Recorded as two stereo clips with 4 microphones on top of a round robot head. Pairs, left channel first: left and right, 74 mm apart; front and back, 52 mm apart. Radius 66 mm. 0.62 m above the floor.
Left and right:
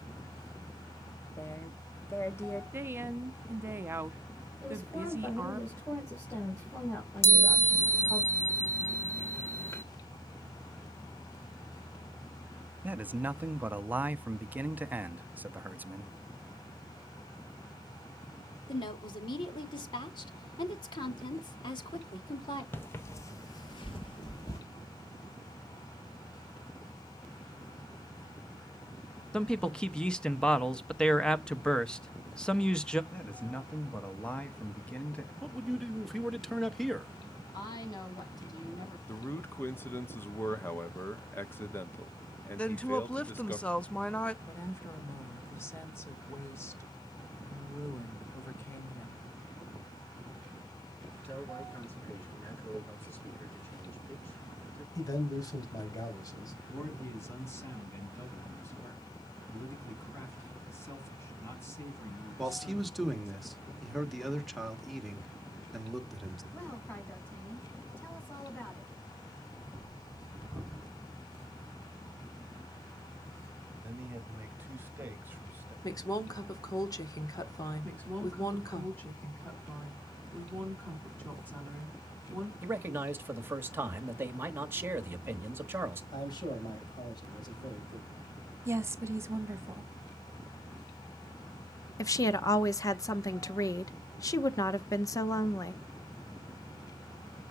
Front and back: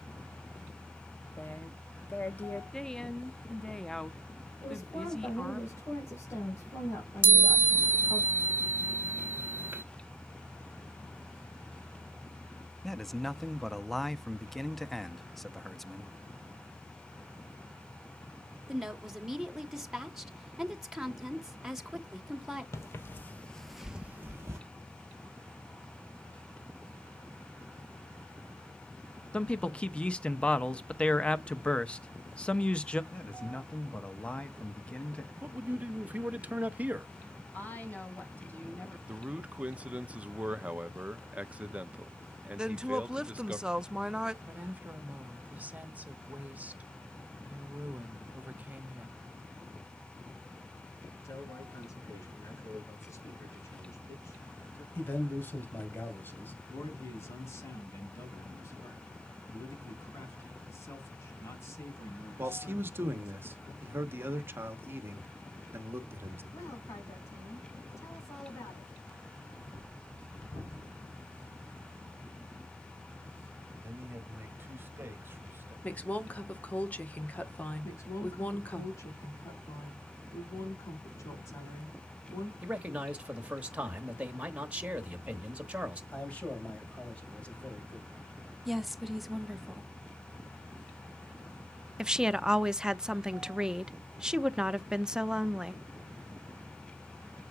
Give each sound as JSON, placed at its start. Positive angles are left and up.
{"t": 1.4, "sound": "a woman speaking", "azimuth_deg": 45, "distance_m": 0.9}
{"t": 2.7, "sound": "a woman speaking", "azimuth_deg": -65, "distance_m": 0.7}
{"t": 4.6, "sound": "a woman speaking", "azimuth_deg": 30, "distance_m": 5.0}
{"t": 7.2, "sound": "a chime", "azimuth_deg": 140, "distance_m": 1.4}
{"t": 12.8, "sound": "a man speaking", "azimuth_deg": -80, "distance_m": 0.6}
{"t": 18.7, "sound": "a woman speaking", "azimuth_deg": 100, "distance_m": 2.0}
{"t": 22.7, "sound": "footsteps", "azimuth_deg": 30, "distance_m": 1.1}
{"t": 29.3, "sound": "a man speaking", "azimuth_deg": 30, "distance_m": 0.8}
{"t": 33.1, "sound": "a man speaking", "azimuth_deg": 40, "distance_m": 1.0}
{"t": 35.4, "sound": "a man speaking", "azimuth_deg": 175, "distance_m": 0.8}
{"t": 37.5, "sound": "a woman speaking", "azimuth_deg": 60, "distance_m": 4.0}
{"t": 39.1, "sound": "a man speaking", "azimuth_deg": 130, "distance_m": 0.7}
{"t": 42.6, "sound": "a woman speaking", "azimuth_deg": 135, "distance_m": 0.5}
{"t": 44.4, "sound": "a woman speaking", "azimuth_deg": 135, "distance_m": 1.6}
{"t": 51.2, "sound": "a man speaking", "azimuth_deg": 25, "distance_m": 6.5}
{"t": 55.0, "sound": "a man speaking", "azimuth_deg": 50, "distance_m": 3.0}
{"t": 56.7, "sound": "a man speaking", "azimuth_deg": 35, "distance_m": 4.5}
{"t": 62.4, "sound": "a man speaking", "azimuth_deg": 180, "distance_m": 1.1}
{"t": 66.5, "sound": "a woman speaking", "azimuth_deg": 25, "distance_m": 4.5}
{"t": 69.3, "sound": "breathing", "azimuth_deg": 5, "distance_m": 3.5}
{"t": 73.8, "sound": "a man speaking", "azimuth_deg": -150, "distance_m": 1.4}
{"t": 75.8, "sound": "a woman speaking", "azimuth_deg": 60, "distance_m": 1.8}
{"t": 77.8, "sound": "a woman speaking", "azimuth_deg": 25, "distance_m": 6.5}
{"t": 82.6, "sound": "a man speaking", "azimuth_deg": -130, "distance_m": 1.2}
{"t": 86.1, "sound": "a man speaking", "azimuth_deg": 65, "distance_m": 3.5}
{"t": 88.7, "sound": "a woman speaking", "azimuth_deg": -95, "distance_m": 1.2}
{"t": 92.0, "sound": "a woman speaking", "azimuth_deg": 110, "distance_m": 0.8}